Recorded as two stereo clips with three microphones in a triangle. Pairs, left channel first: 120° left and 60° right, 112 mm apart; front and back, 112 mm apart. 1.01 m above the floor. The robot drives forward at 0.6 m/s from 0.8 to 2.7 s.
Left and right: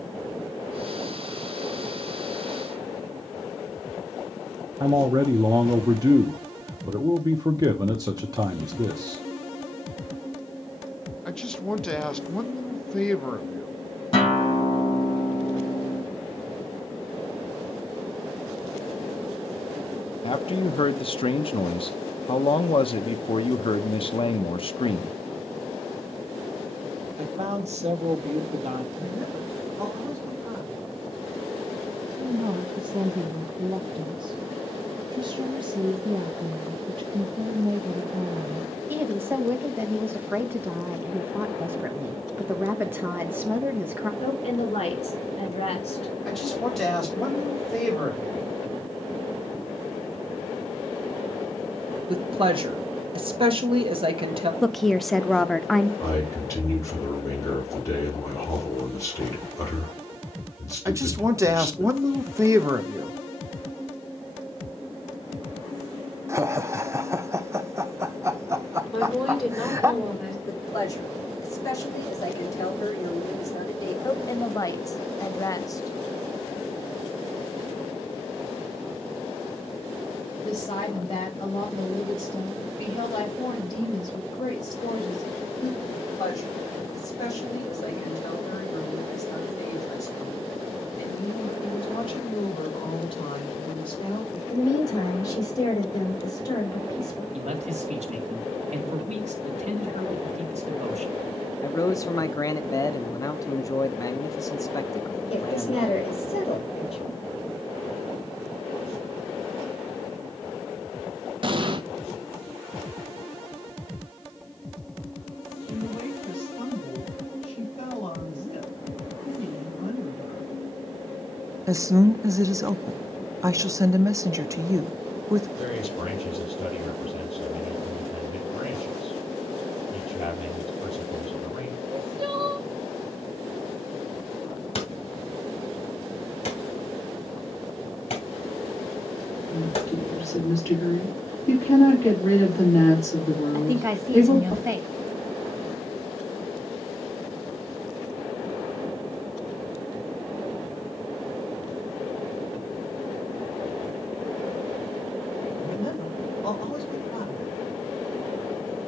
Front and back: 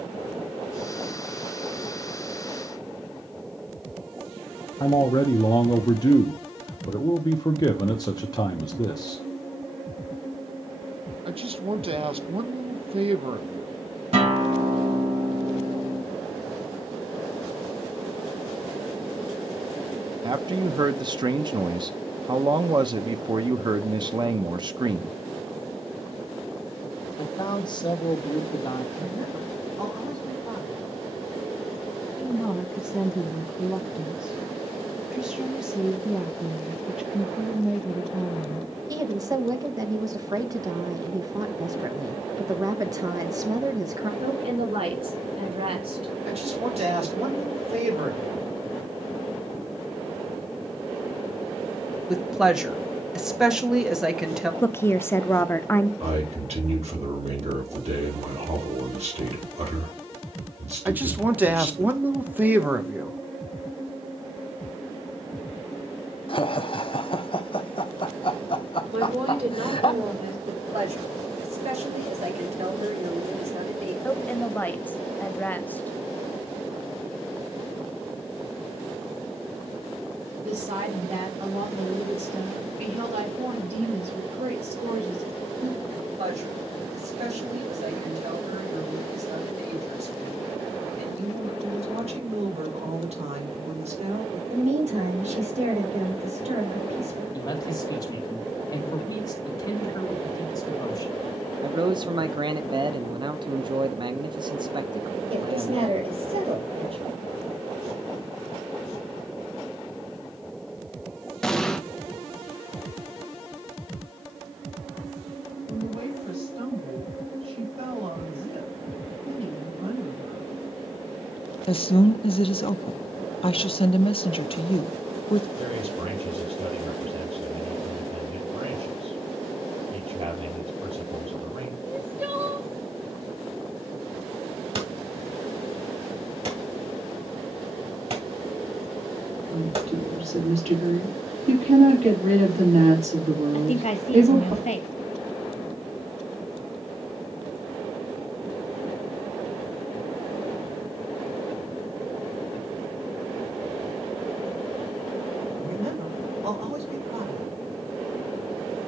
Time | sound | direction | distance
4.8 | a man speaking | 25° right | 0.9 m
11.2 | a man speaking | 160° right | 0.8 m
14.1 | a guitar | 165° left | 6 m
20.2 | a man speaking | 140° left | 0.5 m
27.2 | a woman speaking | 50° right | 1.3 m
28.9 | a man speaking | 130° right | 3 m
32.2 | a woman speaking | 100° right | 0.8 m
38.9 | a woman speaking | 130° right | 1.2 m
44.2 | a woman speaking | 150° left | 4 m
46.2 | a man speaking | 155° right | 4 m
52.1 | a woman speaking | 95° right | 1.3 m
54.6 | a woman speaking | 35° left | 0.7 m
56.0 | a man speaking | straight behind | 4.5 m
60.9 | a man speaking | 110° right | 1.1 m
66.3 | laughter | straight ahead | 0.9 m
68.9 | a woman speaking | 150° right | 4 m
70.5 | a woman speaking | 175° left | 3 m
74.0 | a woman speaking | 70° left | 0.8 m
80.4 | a woman speaking | 175° left | 6 m
85.9 | a woman speaking | straight behind | 5.5 m
91.6 | a woman speaking | 160° left | 2.5 m
94.5 | a woman speaking | 175° left | 3 m
97.3 | a man speaking | 55° right | 1.9 m
101.6 | a man speaking | 165° left | 0.7 m
105.3 | a woman speaking | 150° left | 5 m
111.4 | an explosion | 85° right | 0.6 m
115.7 | a woman speaking | 160° left | 5 m
121.7 | a woman speaking | 5° right | 0.5 m
125.6 | a man speaking | 150° left | 6 m
131.8 | crying | 105° right | 1.1 m
134.8 | hammering | 150° left | 2.5 m
139.5 | a woman speaking | straight behind | 6.5 m
143.5 | a woman speaking | 5° left | 1.2 m
155.6 | a man speaking | 165° left | 2.5 m